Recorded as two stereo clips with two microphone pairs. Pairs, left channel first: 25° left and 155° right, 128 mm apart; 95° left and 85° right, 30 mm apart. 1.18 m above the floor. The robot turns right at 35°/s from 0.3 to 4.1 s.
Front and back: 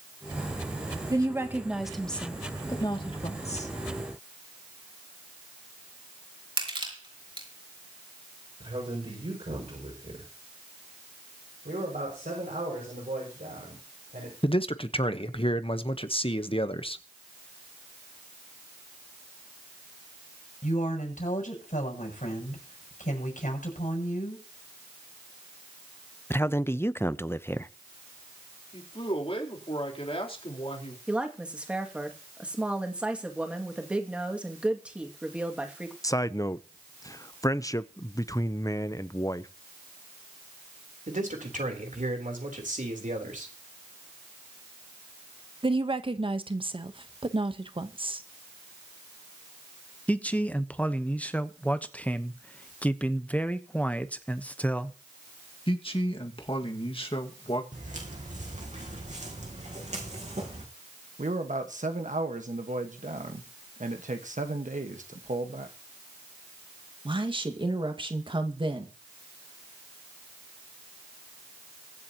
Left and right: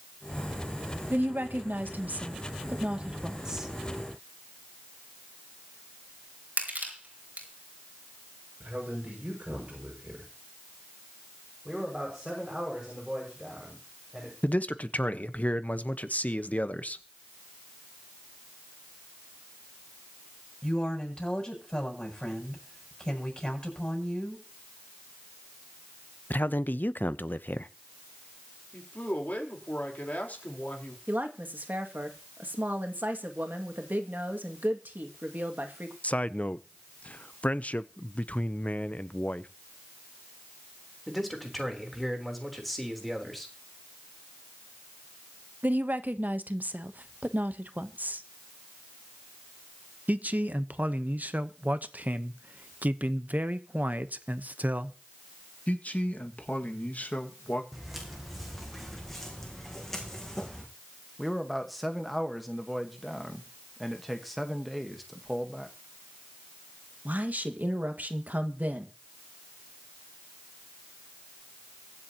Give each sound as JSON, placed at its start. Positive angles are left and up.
{"t": 1.1, "sound": "a woman speaking", "azimuth_deg": -95, "distance_m": 2.5}
{"t": 6.6, "sound": "crushing", "azimuth_deg": -105, "distance_m": 5.0}
{"t": 8.6, "sound": "a man speaking", "azimuth_deg": -125, "distance_m": 6.0}
{"t": 11.7, "sound": "a man speaking", "azimuth_deg": -155, "distance_m": 6.0}
{"t": 14.4, "sound": "a man speaking", "azimuth_deg": 65, "distance_m": 1.1}
{"t": 20.6, "sound": "a woman speaking", "azimuth_deg": 35, "distance_m": 7.5}
{"t": 26.3, "sound": "a man speaking", "azimuth_deg": 90, "distance_m": 0.7}
{"t": 28.7, "sound": "a man speaking", "azimuth_deg": 70, "distance_m": 4.0}
{"t": 31.1, "sound": "a woman speaking", "azimuth_deg": -75, "distance_m": 2.0}
{"t": 36.0, "sound": "a man speaking", "azimuth_deg": 75, "distance_m": 0.7}
{"t": 41.1, "sound": "a man speaking", "azimuth_deg": -175, "distance_m": 3.5}
{"t": 45.6, "sound": "a woman speaking", "azimuth_deg": -105, "distance_m": 1.0}
{"t": 50.1, "sound": "a man speaking", "azimuth_deg": -50, "distance_m": 1.0}
{"t": 55.7, "sound": "a man speaking", "azimuth_deg": 65, "distance_m": 1.8}
{"t": 57.7, "sound": "footsteps", "azimuth_deg": -165, "distance_m": 4.0}
{"t": 61.2, "sound": "a man speaking", "azimuth_deg": -170, "distance_m": 1.3}
{"t": 67.0, "sound": "a woman speaking", "azimuth_deg": -105, "distance_m": 1.8}